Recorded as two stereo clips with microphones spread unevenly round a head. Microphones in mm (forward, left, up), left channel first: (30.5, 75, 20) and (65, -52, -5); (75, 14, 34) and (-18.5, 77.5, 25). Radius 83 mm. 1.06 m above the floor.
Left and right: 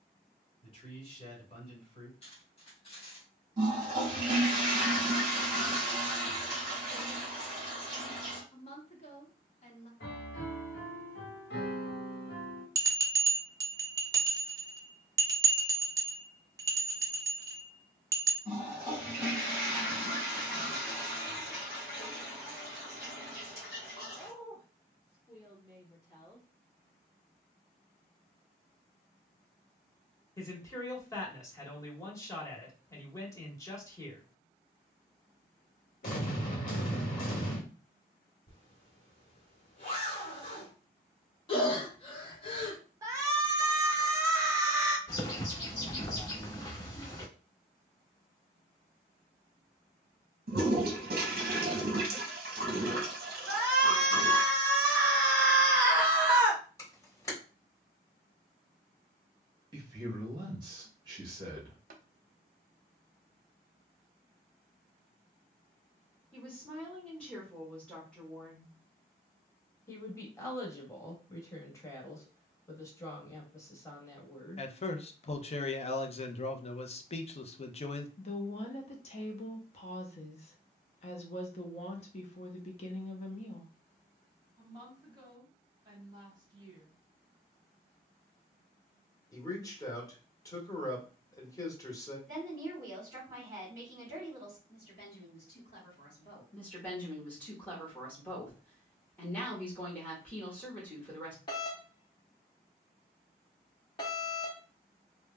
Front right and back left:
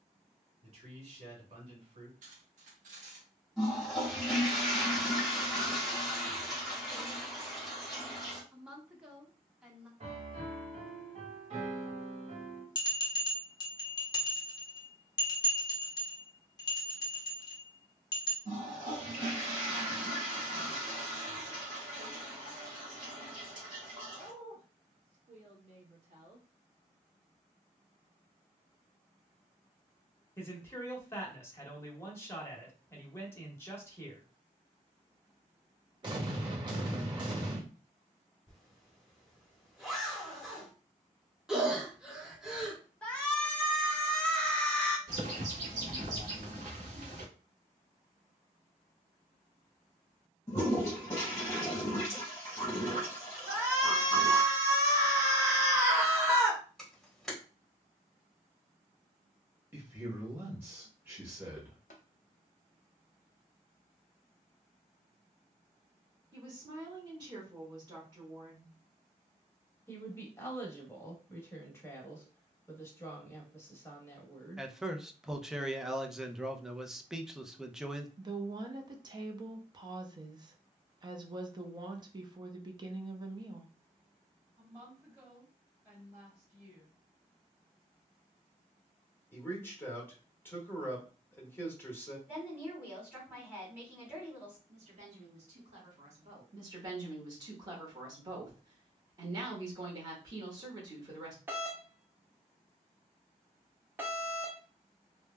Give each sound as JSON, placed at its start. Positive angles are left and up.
{"t": 0.6, "sound": "a man speaking", "azimuth_deg": 165, "distance_m": 1.8}
{"t": 2.2, "sound": "cutlery clinking", "azimuth_deg": 145, "distance_m": 0.8}
{"t": 3.6, "sound": "a toilet flushing", "azimuth_deg": -125, "distance_m": 1.0}
{"t": 8.5, "sound": "a woman speaking", "azimuth_deg": 65, "distance_m": 1.2}
{"t": 10.0, "sound": "a piano", "azimuth_deg": 120, "distance_m": 1.1}
{"t": 12.8, "sound": "a bell", "azimuth_deg": -5, "distance_m": 0.6}
{"t": 18.4, "sound": "a toilet flushing", "azimuth_deg": -170, "distance_m": 1.4}
{"t": 24.1, "sound": "a woman speaking", "azimuth_deg": 175, "distance_m": 1.1}
{"t": 30.4, "sound": "a man speaking", "azimuth_deg": 35, "distance_m": 1.3}
{"t": 36.0, "sound": "an explosion", "azimuth_deg": 120, "distance_m": 1.1}
{"t": 38.5, "sound": "a zipper", "azimuth_deg": 65, "distance_m": 1.4}
{"t": 41.5, "sound": "breathing", "azimuth_deg": 60, "distance_m": 0.8}
{"t": 43.0, "sound": "a shout", "azimuth_deg": -115, "distance_m": 0.7}
{"t": 45.1, "sound": "a bird", "azimuth_deg": 170, "distance_m": 1.8}
{"t": 50.5, "sound": "a toilet flushing", "azimuth_deg": -105, "distance_m": 0.7}
{"t": 53.5, "sound": "a shout", "azimuth_deg": -145, "distance_m": 1.0}
{"t": 56.8, "sound": "a camera shutter", "azimuth_deg": 50, "distance_m": 1.3}
{"t": 59.7, "sound": "a man speaking", "azimuth_deg": -140, "distance_m": 0.9}
{"t": 61.9, "sound": "tapping", "azimuth_deg": -65, "distance_m": 0.5}
{"t": 66.3, "sound": "a woman speaking", "azimuth_deg": -165, "distance_m": 1.3}
{"t": 69.9, "sound": "a woman speaking", "azimuth_deg": 35, "distance_m": 1.3}
{"t": 74.6, "sound": "a man speaking", "azimuth_deg": 60, "distance_m": 0.5}
{"t": 78.2, "sound": "a woman speaking", "azimuth_deg": 140, "distance_m": 0.6}
{"t": 84.6, "sound": "a woman speaking", "azimuth_deg": -140, "distance_m": 1.3}
{"t": 89.3, "sound": "a man speaking", "azimuth_deg": 40, "distance_m": 1.3}
{"t": 92.3, "sound": "a woman speaking", "azimuth_deg": -140, "distance_m": 1.4}
{"t": 94.7, "sound": "a woman speaking", "azimuth_deg": 160, "distance_m": 1.6}
{"t": 96.5, "sound": "a woman speaking", "azimuth_deg": -170, "distance_m": 1.2}
{"t": 101.5, "sound": "a doorbell", "azimuth_deg": 140, "distance_m": 0.6}